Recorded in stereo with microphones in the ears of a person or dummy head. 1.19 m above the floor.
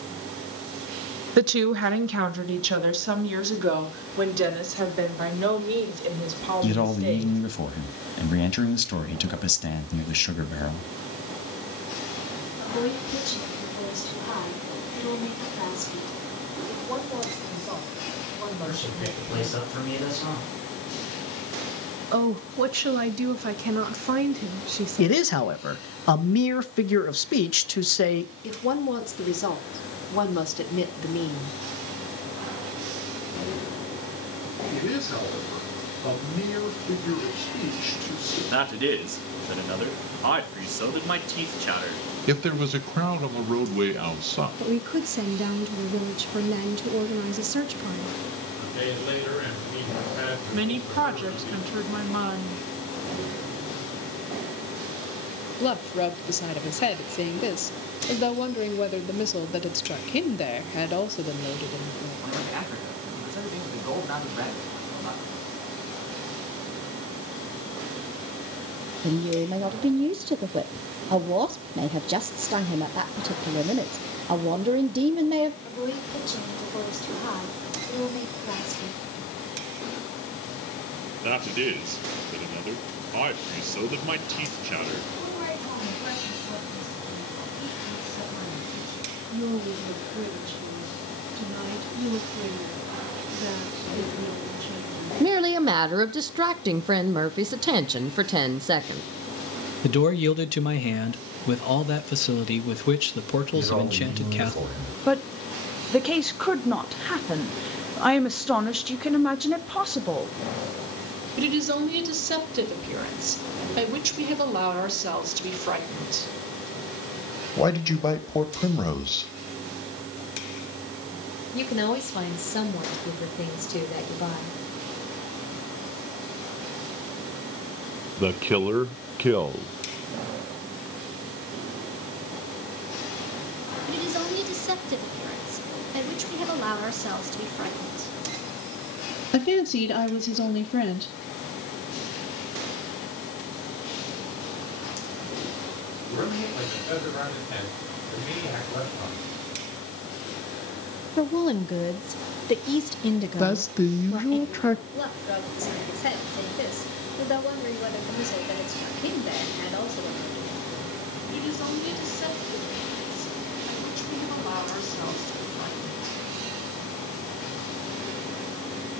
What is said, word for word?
The two had encountered each other some years ago when Dennis had been by no means in his polished state. He had all the evening before him, and re-entering the store, he took up his stand near the sugar barrel. Avoid pitching if your voice too high. It will make the fast beat. If one wants the result, one must pick the place up for me this song. Oh, what shall I do if I cannot find him, she said. It is, however, a mere figure of speech to say, if one wants the result, one must admit the mean. It is, however, a mere figure of speech to say. That it is, said another. I freeze so that my teeth chatter. If there was a crowd on the roadway outside. But we could send down to the village for men to organize a search party. A day later, and we have had many projects entered my mind. Bluff rubbed the side of his head at seeing this, as though wondering whether the missile that had struck him there had also been loaded in the hole. Like Africa, it's everything with the gold, not the red. The mule may not have been used to the whip. A wasp may have just stung him at that particular minute. A wandering demon may have... Avoid pitching if the voice too high. It will make it raspy. That it is, said another. I freeze so that my teeth chatter. You always look pretty, Cheese. Tonight, you look prettier. That is the only change I make. Merely a matter of distracting friend Murphy's attention for ten seconds. The door yielded to my hand with all that facility with which the portals of enchanted castle. But the case could not happen. I am astonished you can imagine it possible. But it is only a deceptive appearance, by which we have allowed ourselves to be frightened. Why did you bite poor Primrose? You can always find someone to give the things to that you buy. The killer killed. But it is only a deceptive appearance, by which we have allowed ourselves to be frightened. I fancied I was his only friend. Running it like a feather around a tent, the maniac left on. For woolen goods, the East Indigo... That's the usual track. Bluff rubbed the side of his head saying this, without wondering whether the missile that had struck him there had also been loaded. It is only a deceptive appearance, by which we have allowed ourselves to be frightened.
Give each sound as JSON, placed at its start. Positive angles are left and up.
{"t": 1.4, "sound": "a woman speaking", "side_deg": -75, "distance_m": 0.5}
{"t": 6.6, "sound": "a man speaking", "side_deg": 55, "distance_m": 1.4}
{"t": 12.6, "sound": "a woman speaking", "side_deg": 50, "distance_m": 9.0}
{"t": 16.7, "sound": "a woman speaking", "side_deg": -10, "distance_m": 5.0}
{"t": 18.6, "sound": "a man speaking", "side_deg": 60, "distance_m": 5.0}
{"t": 22.1, "sound": "a woman speaking", "side_deg": -55, "distance_m": 0.9}
{"t": 25.0, "sound": "a man speaking", "side_deg": 80, "distance_m": 0.8}
{"t": 28.4, "sound": "a woman speaking", "side_deg": 70, "distance_m": 1.9}
{"t": 34.7, "sound": "a man speaking", "side_deg": 55, "distance_m": 10.0}
{"t": 38.5, "sound": "a man speaking", "side_deg": -60, "distance_m": 1.5}
{"t": 42.3, "sound": "a man speaking", "side_deg": -65, "distance_m": 1.0}
{"t": 44.6, "sound": "a woman speaking", "side_deg": -65, "distance_m": 1.4}
{"t": 48.6, "sound": "a man speaking", "side_deg": 60, "distance_m": 7.5}
{"t": 50.5, "sound": "a woman speaking", "side_deg": -80, "distance_m": 1.4}
{"t": 55.6, "sound": "a woman speaking", "side_deg": 30, "distance_m": 0.8}
{"t": 62.2, "sound": "a man speaking", "side_deg": -75, "distance_m": 6.0}
{"t": 69.0, "sound": "a woman speaking", "side_deg": -25, "distance_m": 0.6}
{"t": 75.6, "sound": "a woman speaking", "side_deg": 20, "distance_m": 3.5}
{"t": 81.2, "sound": "a man speaking", "side_deg": -45, "distance_m": 1.0}
{"t": 85.2, "sound": "a woman speaking", "side_deg": 70, "distance_m": 7.5}
{"t": 89.3, "sound": "a woman speaking", "side_deg": -60, "distance_m": 2.5}
{"t": 95.2, "sound": "a woman speaking", "side_deg": -20, "distance_m": 0.5}
{"t": 99.8, "sound": "a man speaking", "side_deg": 60, "distance_m": 0.8}
{"t": 103.5, "sound": "a man speaking", "side_deg": -80, "distance_m": 6.0}
{"t": 105.1, "sound": "a woman speaking", "side_deg": -5, "distance_m": 0.8}
{"t": 111.4, "sound": "a woman speaking", "side_deg": -60, "distance_m": 2.5}
{"t": 117.6, "sound": "a man speaking", "side_deg": 20, "distance_m": 1.1}
{"t": 121.5, "sound": "a woman speaking", "side_deg": 45, "distance_m": 2.0}
{"t": 128.2, "sound": "a man speaking", "side_deg": -15, "distance_m": 0.5}
{"t": 133.9, "sound": "a woman speaking", "side_deg": -75, "distance_m": 2.5}
{"t": 139.3, "sound": "a woman speaking", "side_deg": 50, "distance_m": 1.0}
{"t": 146.1, "sound": "a man speaking", "side_deg": 35, "distance_m": 8.0}
{"t": 151.2, "sound": "a woman speaking", "side_deg": 25, "distance_m": 0.6}
{"t": 153.4, "sound": "a woman speaking", "side_deg": 10, "distance_m": 0.7}
{"t": 154.9, "sound": "a woman speaking", "side_deg": 60, "distance_m": 3.0}
{"t": 161.3, "sound": "a woman speaking", "side_deg": 80, "distance_m": 3.0}